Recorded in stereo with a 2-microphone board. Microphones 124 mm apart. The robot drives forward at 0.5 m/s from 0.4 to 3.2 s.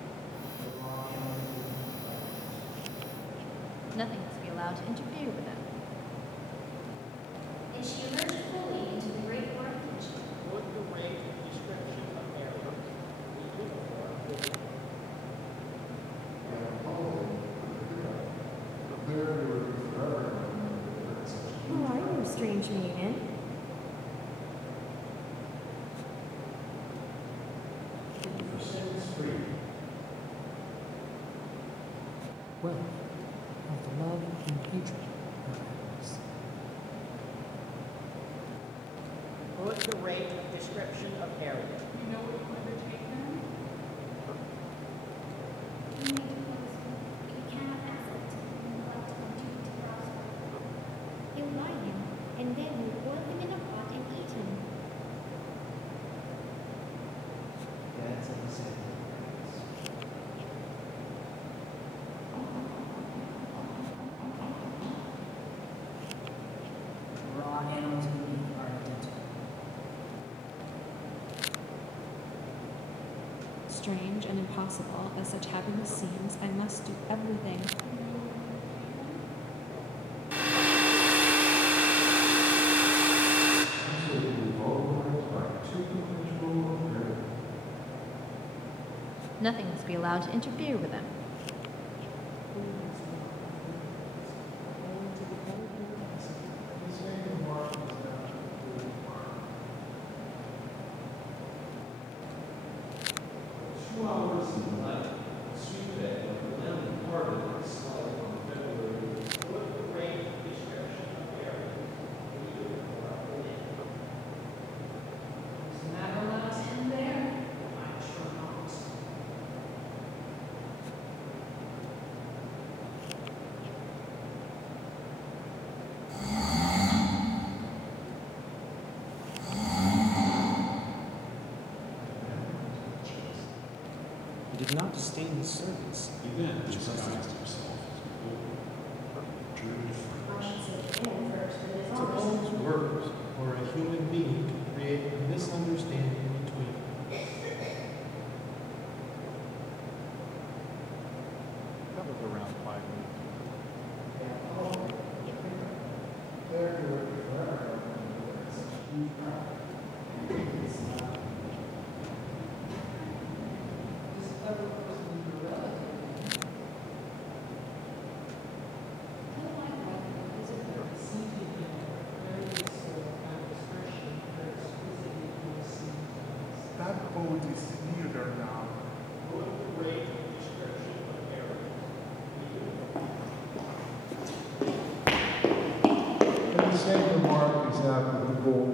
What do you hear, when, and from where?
0.6 s a man speaking: 80° right, 4.5 m; by 2.8 s 70° right (ahead or behind), 4.5 m
3.9 s a woman speaking: 5° left (ahead or behind), 0.9 m
7.7 s a woman speaking: 30° left (ahead or behind), 4 m
10.4 s a man speaking: 40° right (ahead or behind), 1.6 m
16.5 s a man speaking: 30° right (ahead or behind), 2.5 m
21.7 s a woman speaking: 15° right (ahead or behind), 0.9 m
28.1 s a man speaking: 55° right (ahead or behind), 4 m
32.6 s a man speaking: 30° right (ahead or behind), 0.9 m
39.6 s a man speaking: 25° right (ahead or behind), 1.3 m
41.9 s a woman speaking: 25° left (ahead or behind), 2.5 m
46.0 s a woman speaking: 85° right, 2.5 m
51.4 s a woman speaking: 70° right (ahead or behind), 1.1 m
57.9 s a man speaking: 55° left (ahead or behind), 2.0 m
62.3 s tapping: 10° right (ahead or behind), 6.5 m
67.3 s a man speaking: 35° left (ahead or behind), 1.8 m
73.7 s a woman speaking: 55° left (ahead or behind), 0.6 m
77.8 s a woman speaking: 35° left (ahead or behind), 2.5 m
80.3 s a hair dryer: 15° right (ahead or behind), 0.7 m
83.8 s a man speaking: 10° right (ahead or behind), 6.5 m
89.4 s a woman speaking: 10° right (ahead or behind), 0.6 m
92.5 s a woman speaking: 60° left (ahead or behind), 1.3 m
96.7 s a man speaking: 25° left (ahead or behind), 4.5 m
103.5 s a man speaking: centre (ahead or behind), 3.5 m
109.4 s a man speaking: 15° right (ahead or behind), 4.5 m
115.6 s a woman speaking: 5° right (ahead or behind), 4.5 m
126.1 s snoring: centre (ahead or behind), 3.5 m
132.0 s a man speaking: 35° left (ahead or behind), 5 m
134.5 s a man speaking: 50° right (ahead or behind), 0.8 m
136.2 s a man speaking: 70° left (ahead or behind), 2 m
140.3 s a woman speaking: 60° right (ahead or behind), 3 m
141.9 s a man speaking: 5° left (ahead or behind), 2.5 m
147.1 s a cough: 55° right (ahead or behind), 4 m
151.9 s a man speaking: centre (ahead or behind), 0.6 m
154.1 s a man speaking: 85° right, 4 m
160.1 s a child speaking: 5° right (ahead or behind), 2 m
164.1 s a woman speaking: 45° right (ahead or behind), 6 m
169.3 s a woman speaking: 80° right, 3 m
170.9 s a woman speaking: 35° right (ahead or behind), 3.5 m
176.8 s a man speaking: 15° right (ahead or behind), 1.8 m
179.3 s a man speaking: 30° right (ahead or behind), 4 m
182.9 s running footsteps: 40° left (ahead or behind), 3.5 m; by 187.5 s 20° right (ahead or behind), 3 m
186.5 s a man speaking: 15° left (ahead or behind), 1.9 m